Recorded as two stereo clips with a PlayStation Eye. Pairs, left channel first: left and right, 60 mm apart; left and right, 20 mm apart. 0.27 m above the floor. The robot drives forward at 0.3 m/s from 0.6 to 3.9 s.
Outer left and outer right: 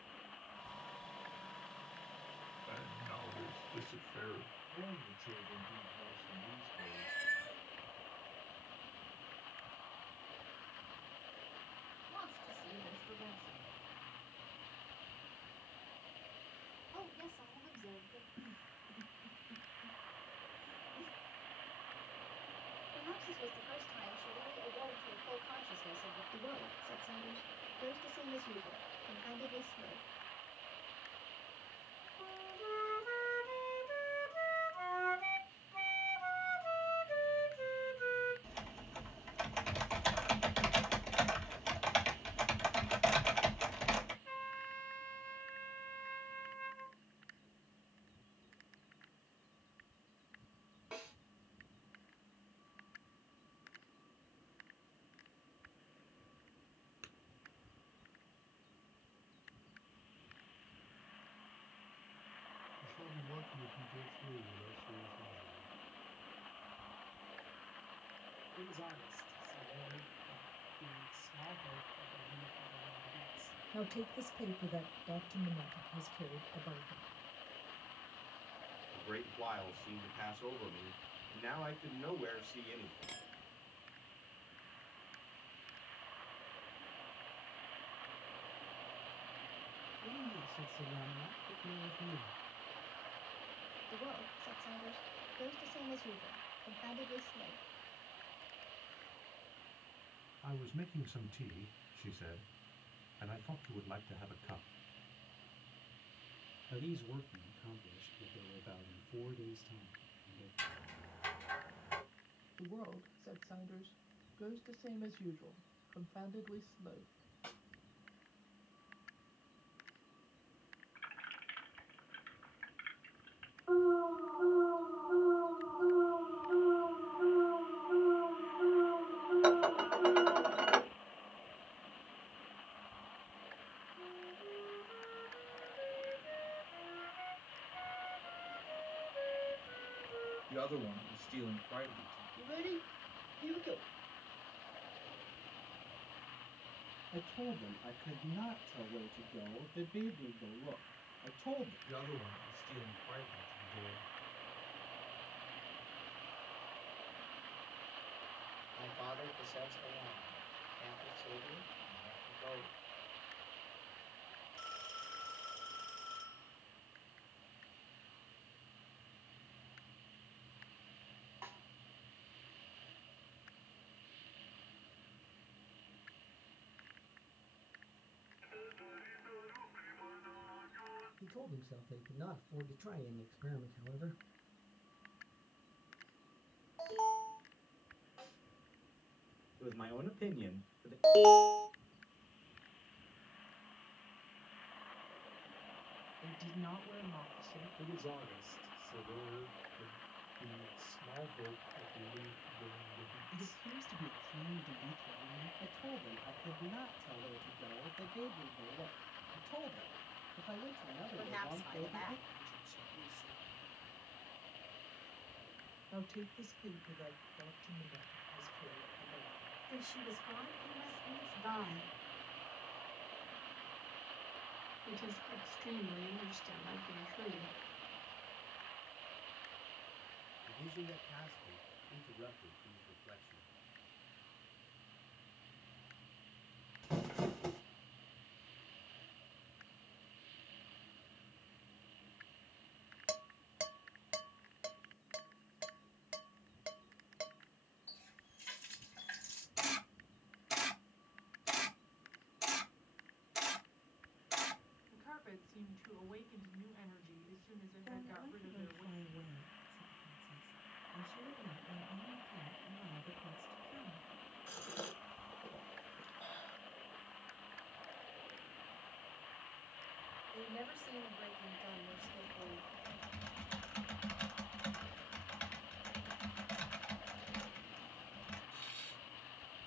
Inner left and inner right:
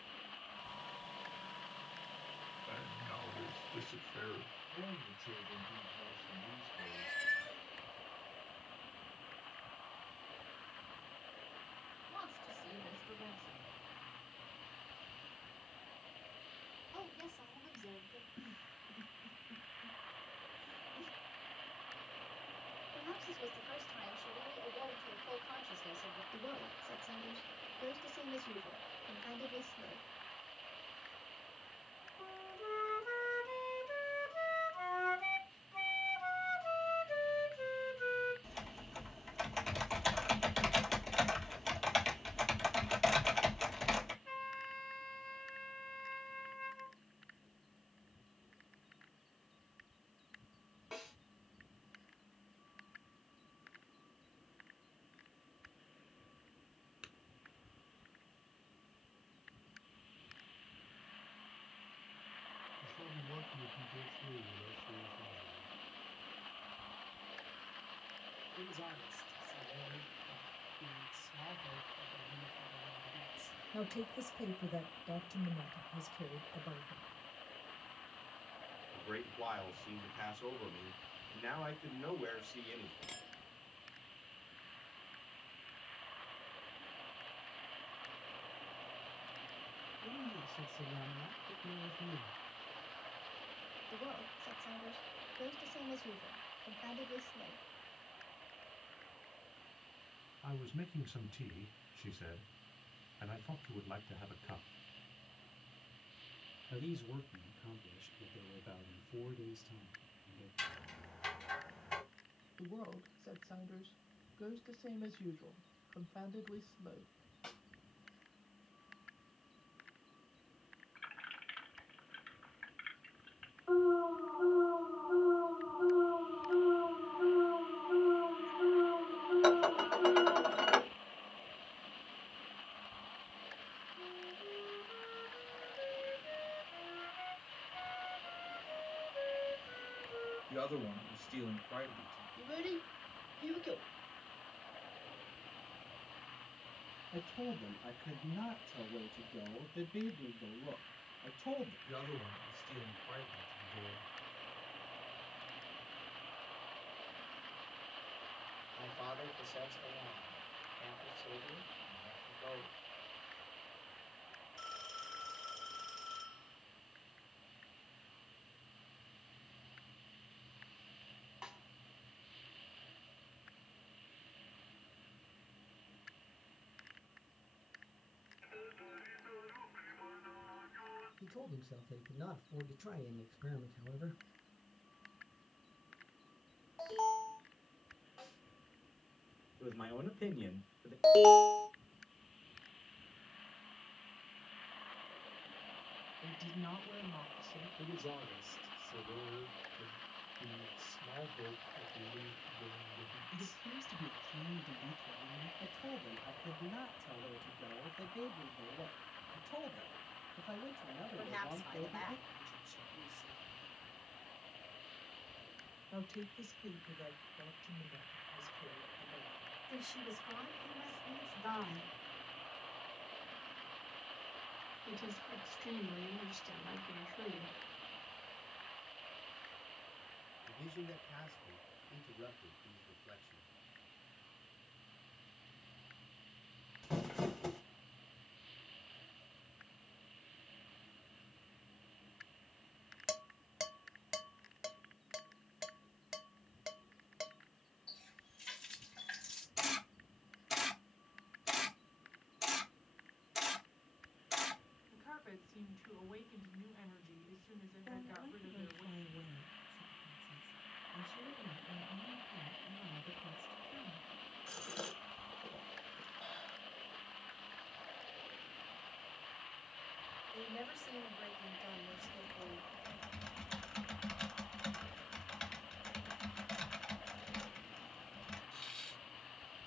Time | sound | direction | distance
2.7 | a man speaking | 45° left (ahead or behind) | 1.9 m
4.7 | a man speaking | 15° right (ahead or behind) | 1.6 m
6.8 | a cat meowing | 45° left (ahead or behind) | 0.8 m
12.1 | a woman speaking | 35° left (ahead or behind) | 1.7 m
16.9 | a woman speaking | 30° left (ahead or behind) | 2 m
18.4 | a giggle | 25° right (ahead or behind) | 0.9 m
22.9 | a woman speaking | 25° right (ahead or behind) | 1.2 m
26.3 | a woman speaking | 35° left (ahead or behind) | 1.6 m
32.2 | a flute | 30° left (ahead or behind) | 1.9 m
38.4 | typing on a keyboard | 10° left (ahead or behind) | 1.3 m
44.2 | a trumpet | 30° left (ahead or behind) | 1.9 m
50.9 | a snare drum | 10° right (ahead or behind) | 2 m
57.0 | tapping | 65° right (ahead or behind) | 0.6 m
62.8 | a man speaking | 45° left (ahead or behind) | 2 m
68.6 | a man speaking | 20° left (ahead or behind) | 1.3 m
73.7 | a woman speaking | 20° left (ahead or behind) | 1.0 m
78.9 | a man speaking | 10° left (ahead or behind) | 2 m
83.0 | a clink | 15° left (ahead or behind) | 0.8 m
90.0 | a man speaking | 45° left (ahead or behind) | 2.5 m
93.9 | a woman speaking | 20° left (ahead or behind) | 1.0 m
100.4 | a man speaking | 25° right (ahead or behind) | 1.7 m
106.7 | a man speaking | 15° right (ahead or behind) | 1.3 m
110.6 | scissors | 35° left (ahead or behind) | 1.9 m
112.6 | a woman speaking | 20° left (ahead or behind) | 0.9 m
117.4 | a snare drum | 30° left (ahead or behind) | 1.9 m
121.0 | keys jangling | 35° left (ahead or behind) | 1.2 m
123.7 | an alarm | 10° left (ahead or behind) | 0.8 m
129.4 | dishes clattering | 20° right (ahead or behind) | 0.8 m
134.0 | a flute | 20° left (ahead or behind) | 1.5 m
140.5 | a man speaking | 20° left (ahead or behind) | 1.6 m
142.4 | a child speaking | 35° right (ahead or behind) | 1.2 m
147.1 | a man speaking | 30° left (ahead or behind) | 1.1 m
151.8 | a man speaking | 35° left (ahead or behind) | 2.5 m
158.8 | a man speaking | 10° left (ahead or behind) | 1.2 m
164.6 | a phone ringing | 20° left (ahead or behind) | 1.8 m
171.4 | a snare drum | 45° right (ahead or behind) | 0.5 m
178.4 | singing | 10° left (ahead or behind) | 1.9 m
181.2 | a man speaking | 30° right (ahead or behind) | 1.4 m
186.8 | an alarm | 35° left (ahead or behind) | 3 m
188.2 | a snare drum | 5° right (ahead or behind) | 1.5 m
189.6 | a man speaking | 10° left (ahead or behind) | 2 m
191.0 | an alarm | 5° right (ahead or behind) | 0.8 m
196.2 | a woman speaking | 15° left (ahead or behind) | 1.0 m
197.8 | a man speaking | 20° left (ahead or behind) | 1.0 m
203.3 | a woman speaking | 15° left (ahead or behind) | 0.9 m
205.6 | a man speaking | 25° left (ahead or behind) | 1.2 m
211.2 | a woman speaking | 5° left (ahead or behind) | 1.3 m
215.9 | a woman speaking | 5° right (ahead or behind) | 1.0 m
219.7 | a woman speaking | centre (ahead or behind) | 2.5 m
224.9 | a woman speaking | centre (ahead or behind) | 1.7 m
230.5 | a man speaking | 30° left (ahead or behind) | 1.7 m
236.8 | crumpling | 10° left (ahead or behind) | 0.8 m
243.1 | dishes clattering | 25° right (ahead or behind) | 0.8 m
247.9 | a running tap | 45° left (ahead or behind) | 1.3 m
249.6 | a camera shutter | 5° right (ahead or behind) | 1.1 m
254.9 | a woman speaking | 5° left (ahead or behind) | 1.5 m
257.9 | a woman speaking | 15° right (ahead or behind) | 1.5 m
264.5 | a gasp | 50° left (ahead or behind) | 0.7 m
270.3 | a woman speaking | 25° right (ahead or behind) | 1.1 m
271.9 | typing on a keyboard | 30° left (ahead or behind) | 1.0 m
278.5 | a hiss | 40° left (ahead or behind) | 0.7 m